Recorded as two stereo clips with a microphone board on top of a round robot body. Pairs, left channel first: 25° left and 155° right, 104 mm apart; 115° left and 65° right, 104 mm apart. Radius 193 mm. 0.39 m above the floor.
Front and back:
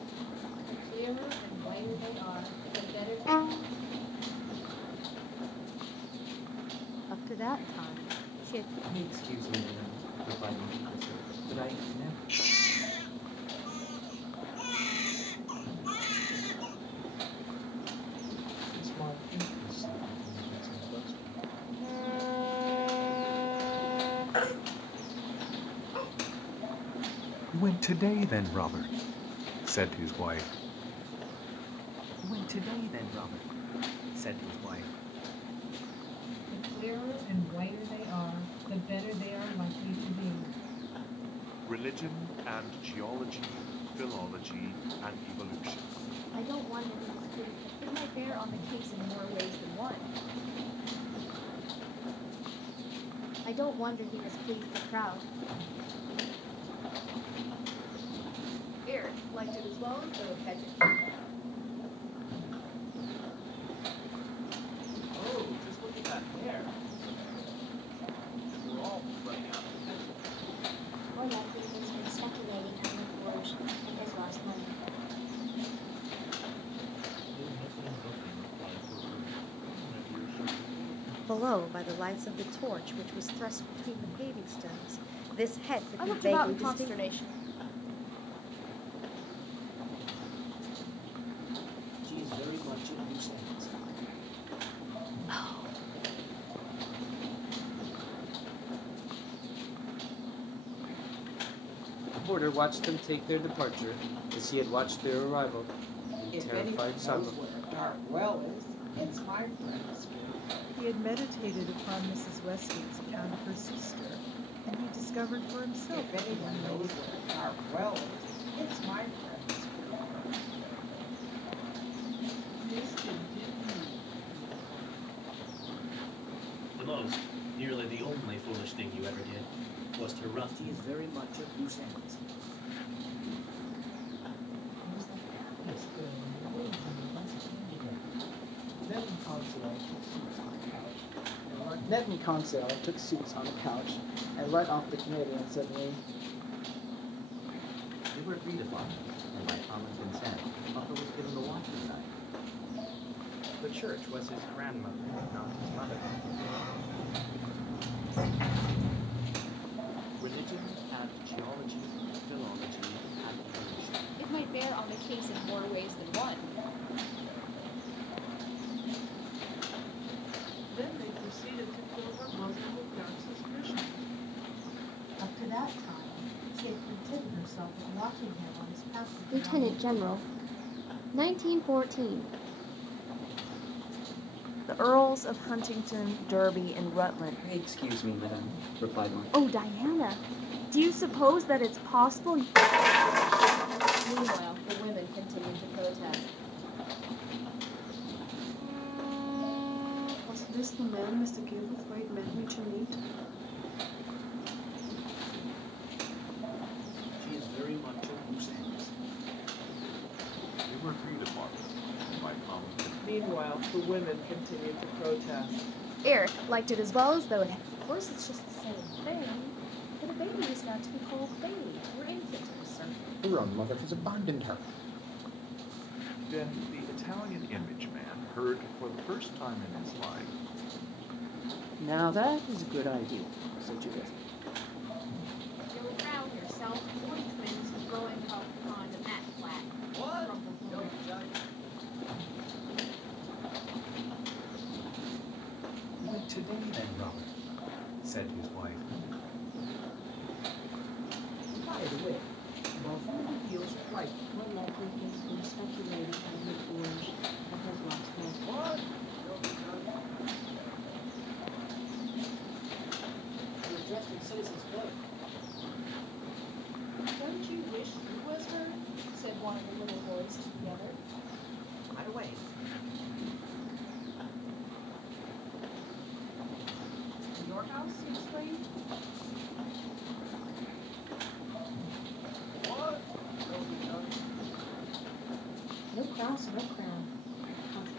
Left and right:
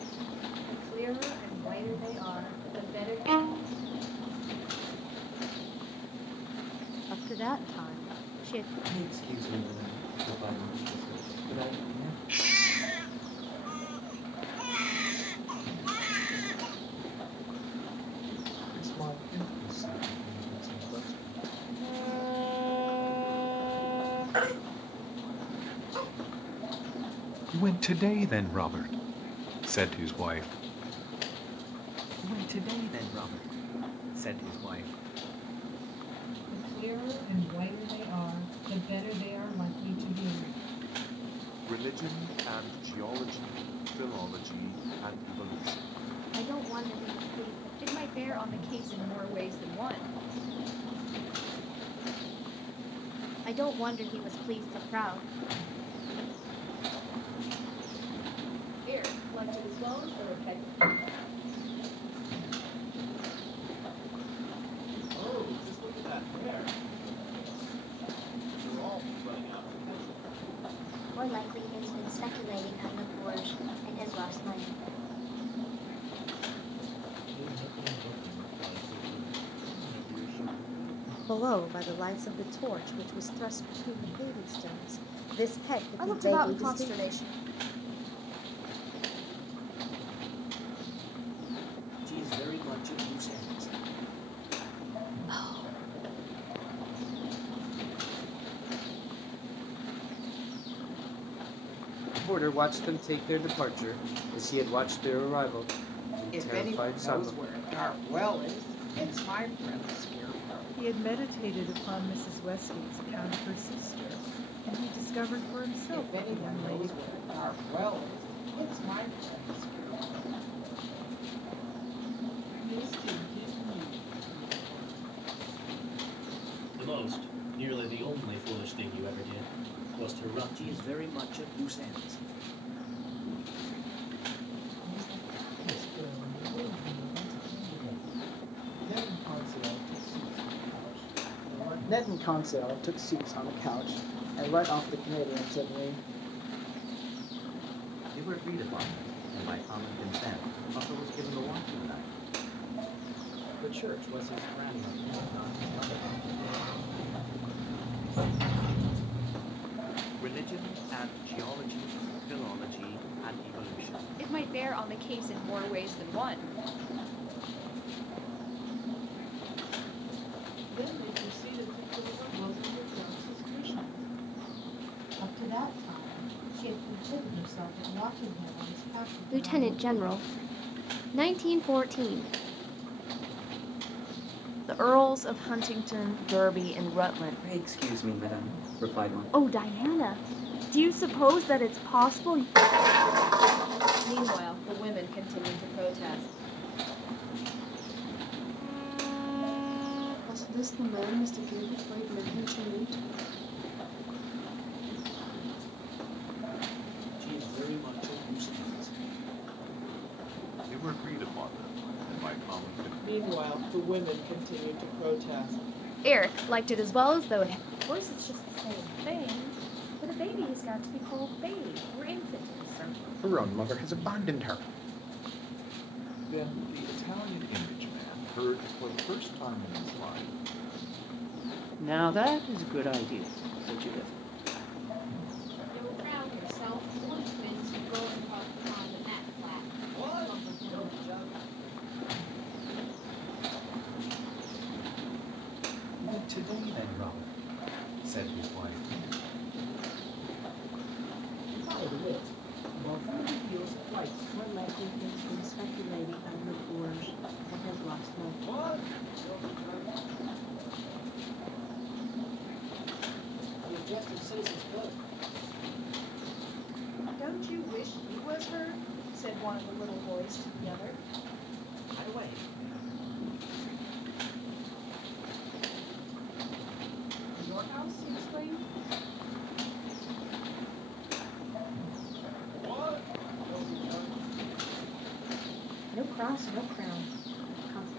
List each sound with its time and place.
0.7 s a woman speaking: 5° right, 2.5 m
3.3 s a violin: 35° right, 0.6 m
7.1 s a woman speaking: 50° left, 0.8 m
8.9 s a man speaking: 45° right, 3 m
12.3 s a baby crying: 10° left, 1.9 m
18.7 s a man speaking: 60° left, 2 m
21.8 s a violin: 45° right, 5 m
24.3 s a baby crying: 20° right, 1.1 m
27.5 s a man speaking: 40° left, 0.8 m
32.2 s a man speaking: 115° right, 1.1 m
36.5 s a woman speaking: 50° right, 6 m
41.7 s a man speaking: 80° right, 1.1 m
46.4 s a woman speaking: 125° right, 1.4 m
47.8 s a woman speaking: 140° right, 1.3 m
53.5 s a woman speaking: 20° left, 1.4 m
58.9 s a woman speaking: 55° right, 3.5 m
60.8 s a piano: 45° right, 4 m
65.1 s a man speaking: 65° right, 4.5 m
71.2 s a woman speaking: 170° right, 3 m
77.3 s a man speaking: 80° right, 5.5 m
81.3 s a woman speaking: 125° left, 1.0 m
86.0 s a woman speaking: 40° right, 0.8 m
92.1 s a man speaking: 170° left, 2.5 m
95.3 s whispering: 80° right, 1.0 m
102.2 s a man speaking: 65° left, 1.2 m
106.3 s a woman speaking: 165° right, 2.5 m
110.8 s a woman speaking: 165° left, 0.9 m
115.9 s a woman speaking: 100° right, 2.5 m
122.6 s a woman speaking: 65° right, 6 m
126.8 s a man speaking: 75° right, 3.5 m
130.6 s a man speaking: 150° right, 1.2 m
134.8 s a man speaking: 115° right, 4 m
138.8 s a man speaking: 55° right, 4 m
141.9 s a man speaking: 65° left, 1.4 m
148.2 s a man speaking: 115° right, 2 m
153.6 s a man speaking: 80° right, 1.9 m
155.0 s a sliding door: 40° right, 3.5 m
160.2 s a man speaking: 175° right, 1.3 m
164.2 s a woman speaking: 10° left, 1.2 m
170.7 s a woman speaking: 65° right, 4.5 m
175.2 s a woman speaking: 100° right, 5 m
179.3 s a woman speaking: 160° right, 0.9 m
184.7 s a woman speaking: 10° left, 0.8 m
187.4 s a man speaking: 5° right, 1.8 m
189.3 s a woman speaking: 165° left, 0.8 m
192.6 s a rattle: 70° right, 1.3 m
194.1 s a woman speaking: 150° right, 1.5 m
198.6 s a violin: 145° right, 1.0 m
200.3 s a woman speaking: 100° right, 1.8 m
207.2 s a man speaking: 50° right, 3.5 m
210.7 s a man speaking: 5° right, 1.5 m
213.0 s a woman speaking: 45° right, 2.0 m
216.0 s a woman speaking: 175° right, 0.9 m
217.7 s a woman speaking: 5° right, 1.6 m
223.2 s a man speaking: 150° right, 1.2 m
226.3 s a man speaking: 100° left, 1.4 m
231.8 s a woman speaking: 135° right, 1.1 m
235.7 s a woman speaking: 50° right, 4.5 m
239.9 s a man speaking: 65° right, 2.5 m
246.0 s a man speaking: 30° right, 2.5 m
251.6 s a man speaking: 65° right, 4.5 m
254.3 s a woman speaking: 55° left, 1.3 m
258.4 s a man speaking: 140° left, 1.7 m
263.6 s a man speaking: 50° right, 3.5 m
267.2 s a woman speaking: 175° left, 3 m
271.9 s a man speaking: 95° right, 3.5 m
277.3 s a woman speaking: 95° right, 6 m
282.6 s a man speaking: 45° right, 3 m
285.9 s a woman speaking: 5° right, 1.7 m